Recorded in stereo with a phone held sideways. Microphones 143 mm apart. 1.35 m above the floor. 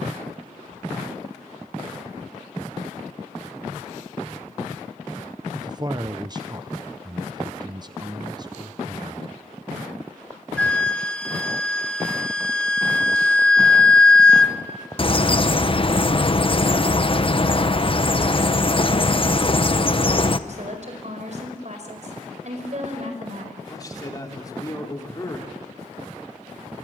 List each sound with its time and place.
5.5 s a man speaking: 30° right (ahead or behind), 0.6 m
10.6 s a flute: 5° left (ahead or behind), 0.9 m
15.0 s a bird: 40° left (ahead or behind), 0.8 m
20.5 s a woman speaking: 55° right (ahead or behind), 4.5 m
23.7 s a man speaking: 25° left (ahead or behind), 3 m